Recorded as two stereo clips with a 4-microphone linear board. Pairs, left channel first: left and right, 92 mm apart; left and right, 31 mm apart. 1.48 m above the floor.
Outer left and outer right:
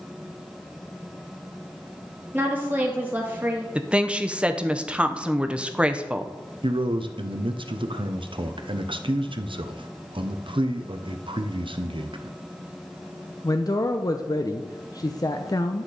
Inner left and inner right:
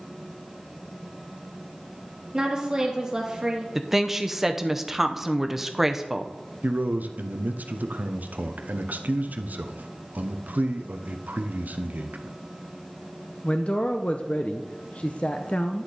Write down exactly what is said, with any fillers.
Not a slave was left free. The things she said to Miss Thompson were disgraceful. He rose in the midst of the colonel's talk and excused himself on the plea of a previous engagement. When Dora was ready, she sat down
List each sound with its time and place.
2.3 s a woman speaking: 20° right (ahead or behind), 2 m
3.8 s a woman speaking: 10° right (ahead or behind), 0.6 m
6.6 s a man speaking: 70° right (ahead or behind), 0.7 m
13.4 s a man speaking: 45° left (ahead or behind), 0.5 m